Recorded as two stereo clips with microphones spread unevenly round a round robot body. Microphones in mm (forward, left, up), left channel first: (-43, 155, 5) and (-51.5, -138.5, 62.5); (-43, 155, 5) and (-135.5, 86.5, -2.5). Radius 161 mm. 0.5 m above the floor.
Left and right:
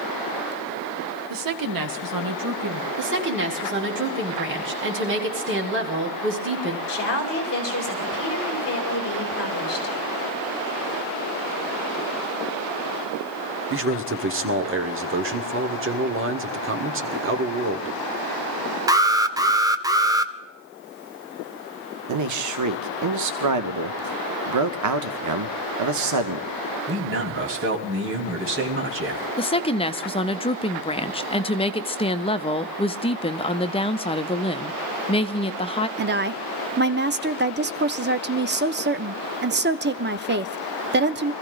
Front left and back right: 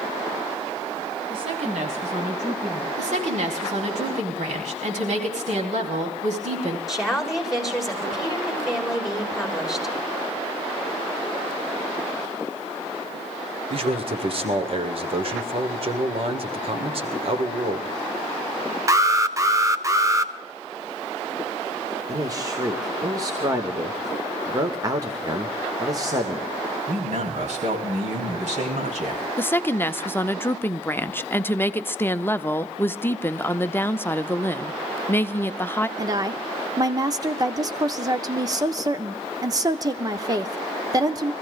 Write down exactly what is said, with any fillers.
The second nest was on a drooping The second nest was on a drooping branch, and to make it stand level was deepened. Shall the Adventures of the Peter Pan Family be published? These are relatively small areas of ocean follow the general lines of the continents of the outer world. And a shriek, indescribable, broke out of them of a sudden. We none of us felt in the humor to say much yet. The second nest was on a drooping branch, and to make it stand level was deepened on the downside of the limb, making it the high. And I, my master, thy discourses are to me so certain, and so take my faith, that unto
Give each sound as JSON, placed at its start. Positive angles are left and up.
{"t": 1.3, "sound": "a woman speaking", "azimuth_deg": -100, "distance_m": 1.6}
{"t": 3.0, "sound": "a woman speaking", "azimuth_deg": -145, "distance_m": 4.5}
{"t": 6.9, "sound": "a woman speaking", "azimuth_deg": 130, "distance_m": 6.5}
{"t": 13.7, "sound": "a man speaking", "azimuth_deg": -140, "distance_m": 1.7}
{"t": 18.9, "sound": "an alarm", "azimuth_deg": 180, "distance_m": 1.2}
{"t": 22.1, "sound": "a man speaking", "azimuth_deg": -90, "distance_m": 1.0}
{"t": 26.9, "sound": "a man speaking", "azimuth_deg": -140, "distance_m": 4.0}
{"t": 29.4, "sound": "a woman speaking", "azimuth_deg": 95, "distance_m": 0.7}
{"t": 36.0, "sound": "a woman speaking", "azimuth_deg": -140, "distance_m": 0.8}